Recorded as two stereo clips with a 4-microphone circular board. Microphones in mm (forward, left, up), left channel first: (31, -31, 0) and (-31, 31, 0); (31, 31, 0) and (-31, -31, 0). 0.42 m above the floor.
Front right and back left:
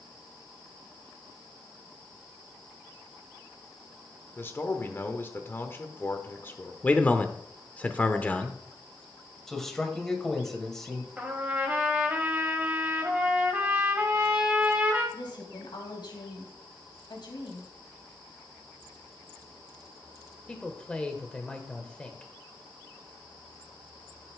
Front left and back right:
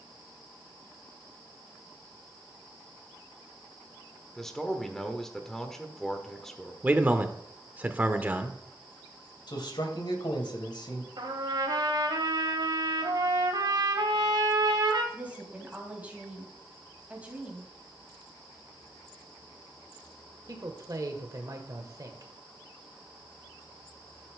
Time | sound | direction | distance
4.4 | a man speaking | 35° right | 1.3 m
6.8 | a man speaking | 90° right | 0.9 m
9.5 | a man speaking | 40° left | 2.5 m
11.2 | a trumpet | 155° right | 2.5 m
15.1 | a woman speaking | 65° right | 3.5 m
20.5 | a man speaking | 115° right | 1.9 m